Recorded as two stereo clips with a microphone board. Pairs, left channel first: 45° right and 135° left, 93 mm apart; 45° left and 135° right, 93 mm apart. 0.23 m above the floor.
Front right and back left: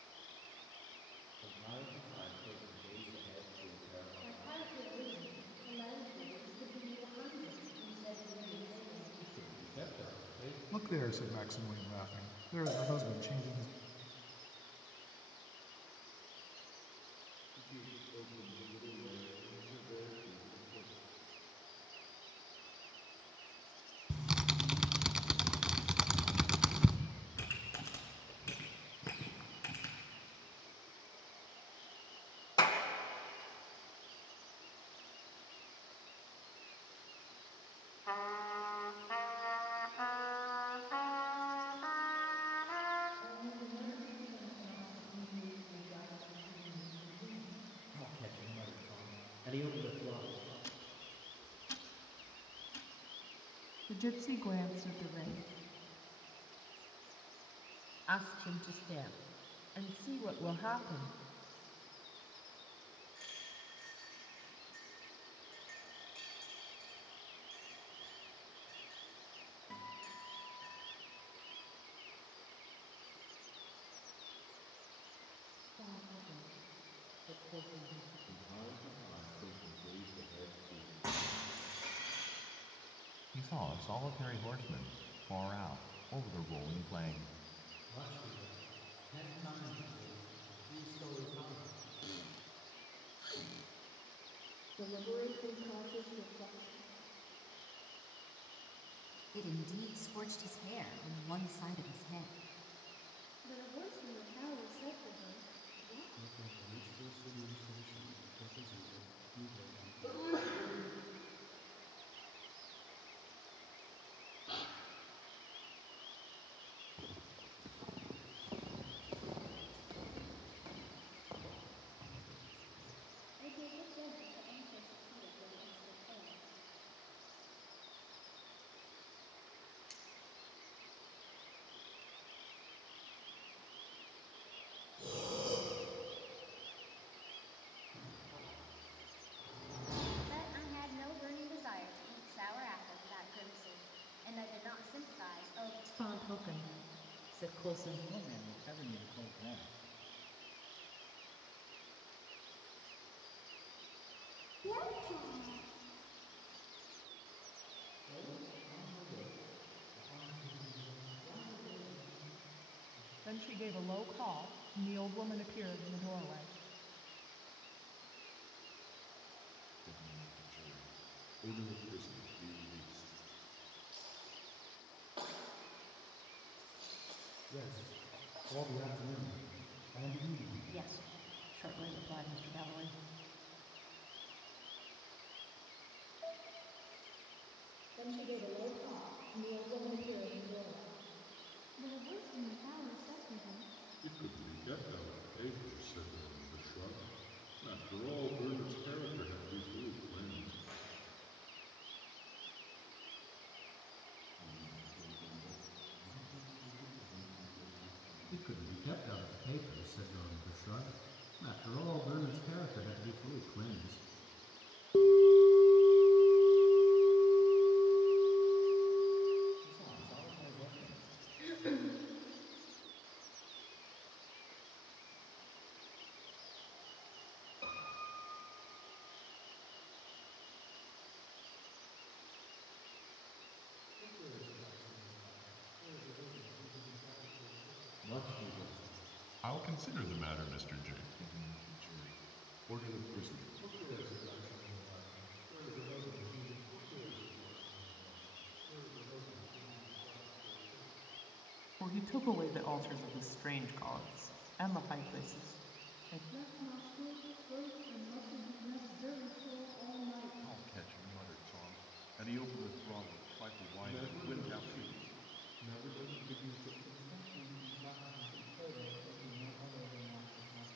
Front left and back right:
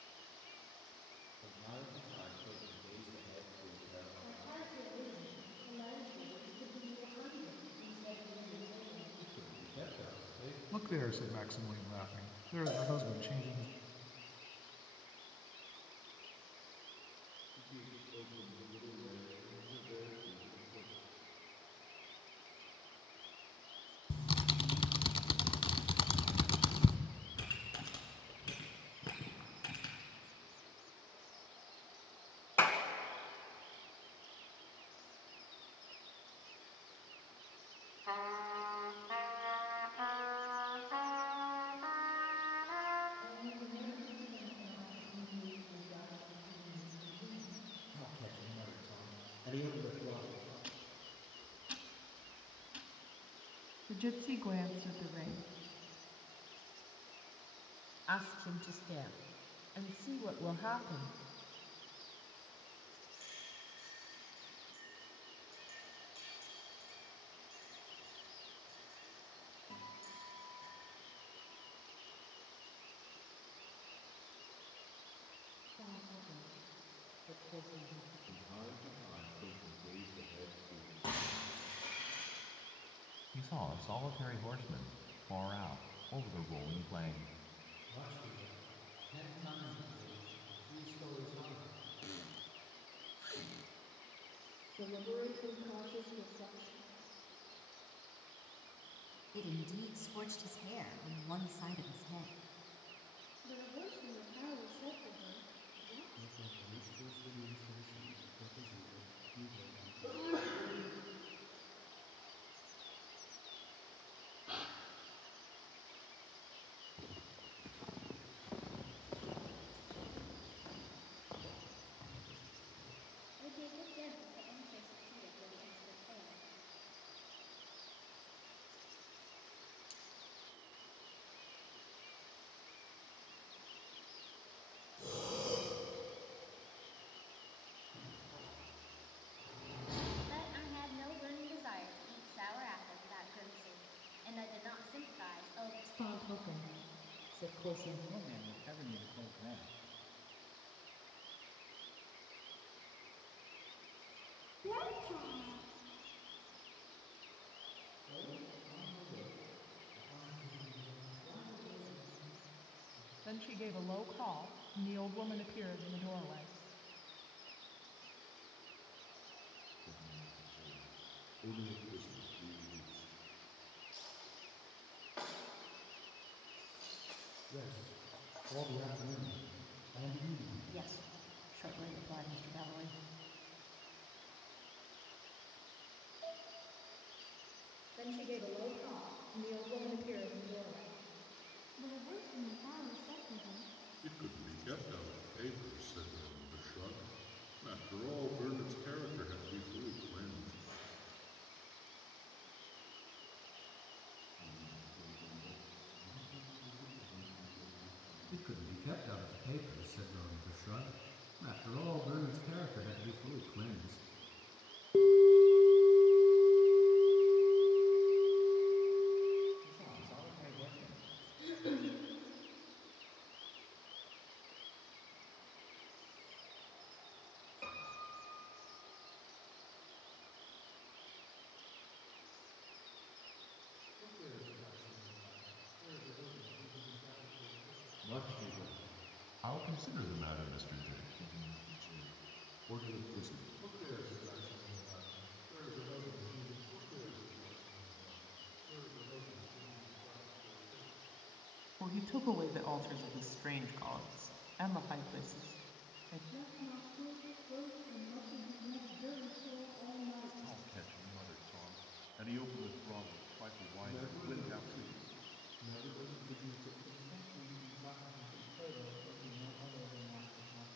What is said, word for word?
Look there, said Maximilian, laughing. There is her husband changing his. The gypsy glanced at the ring. Ask him to stamp, and see what will happen. He saw a solitary horseman, far out, over the rolling plain. Watch me, Jack. Ten times at least. Two-story tower. Deliberately conscious reflection. It indeed scorched his hair on one side of his head. But a voice from the tower said to her, what? Nothing. The next verse remains to be seen. Death is evil. Evil unfolds. Would they look dead if the answer succeeded what it has declared? But I had no burning desire to eat sour apples without grimacing, and I did not sympathize. Oh, Von Pucken, said Coulson. No man will ever need a cold bath. Then she gave a low call, and the old woman appeared in the doorway. Good morning, Patrol. Orderly prisoners be released. Yes, all the afternoon and the evening. Yes, shortly replied Mister Beverly. Then she gave a low call, and the old woman appeared in the doorway. But a voice from the tower said to her, it couldn't be kept out of paper, said the woman with a shrug. After all, Bernard's character had to be fully cleansed. It couldn't be kept out of the papers, said Rowan with a shrug. After all, Bernard's character had to be fully cleansed. He saw a solitary horseman. Look there, said Maximilian, laughing. There is her husband changing his laboratory equipment. Much too well. I'll consider the matter, Mister J. Thinking of the jury. Orderly prisoner. Look there, said Maximilian, laughing. There is her husband changing. Look there, said Maximilian, laughing. There is her husband changing his laboratory equipment. For he took away the altars of the strange gods and the high places. And left nostrils first and muffled his neck very sore all night. I'll catch him, muttered Tom. And he opened the throttle a trifle wide and went down treating. Never does a prisoner put successfully through practices of terror, taking no other than an act of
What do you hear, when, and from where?
1.4 s a man speaking: 70° left, 5.5 m
4.2 s a woman speaking: 35° left, 10 m
9.2 s a man speaking: 25° left, 6.5 m
10.7 s a man speaking: 25° right, 1.3 m
12.7 s a cowbell: 85° left, 5.5 m
17.6 s a man speaking: straight ahead, 5 m
24.1 s typing on a keyboard: 55° left, 0.5 m
27.4 s a pop: 5° left, 2.5 m
32.6 s a clap: 20° right, 2.0 m
38.1 s a trumpet: 95° right, 1.5 m
43.2 s a woman speaking: 10° left, 9 m
47.9 s a man speaking: 70° left, 5 m
50.6 s ticking: 70° right, 1.3 m
53.9 s a woman speaking: 70° right, 1.3 m
58.1 s a woman speaking: 5° left, 1.2 m
63.1 s a clink: 35° left, 9.5 m
69.7 s a guitar: 40° left, 6 m
75.8 s a woman speaking: 100° left, 5 m
78.3 s a man speaking: 25° right, 4 m
81.0 s breaking glass: 80° left, 7.5 m
83.3 s a man speaking: straight ahead, 1.0 m
87.9 s a man speaking: 25° left, 8 m
92.0 s a squeak: 10° right, 1.0 m
94.8 s a woman speaking: 5° left, 4 m
99.3 s a woman speaking: 5° right, 1.5 m
103.4 s a woman speaking: 5° left, 3.5 m
106.2 s a man speaking: 50° left, 3.5 m
110.0 s a sneeze: straight ahead, 7 m
114.5 s a gasp: 55° right, 2.5 m
117.0 s footsteps: 170° right, 1.2 m; by 122.9 s 100° left, 8 m
123.4 s a woman speaking: 130° left, 4 m
129.9 s cutlery clinking: 40° left, 2.5 m
135.0 s breathing: 110° left, 8 m
137.9 s a rattle: 85° left, 8 m
140.3 s a woman speaking: 165° left, 1.8 m
145.8 s a woman speaking: 50° left, 2.5 m
148.1 s a man speaking: 80° right, 1.1 m
154.6 s a child speaking: 25° right, 2 m
158.0 s a man speaking: 45° left, 8 m
163.2 s a woman speaking: 105° left, 1.0 m
169.9 s a man speaking: 45° left, 3.5 m
173.9 s a dropped coin: 120° left, 8 m
177.5 s a man speaking: 10° left, 7 m
180.7 s a woman speaking: 170° right, 1.6 m
186.2 s dishes clattering: 45° left, 2.5 m
188.0 s a woman speaking: 145° left, 3.5 m
191.8 s a woman speaking: 130° left, 1.7 m
194.0 s a man speaking: 40° right, 3.5 m
200.6 s keys jangling: 50° left, 9 m
204.4 s a man speaking: 85° left, 7.5 m
208.3 s a man speaking: 85° right, 2 m
214.9 s a bell: 50° right, 1.3 m
219.6 s a man speaking: 30° right, 5 m
221.4 s throat clearing: 25° left, 3 m
227.6 s a piano: 125° left, 4.5 m
234.0 s a man speaking: 130° left, 6.5 m
238.0 s a man speaking: 25° right, 3.5 m
239.4 s a man speaking: 135° right, 1.4 m
241.2 s a man speaking: 70° left, 2 m
243.6 s a man speaking: 125° left, 9.5 m
246.7 s a man speaking: 130° left, 8.5 m
251.8 s a woman speaking: 90° right, 1.2 m
256.3 s a woman speaking: 75° left, 3 m
260.4 s a man speaking: 95° right, 1.3 m
263.8 s a man speaking: 70° left, 4.5 m
266.9 s a man speaking: 115° left, 5.5 m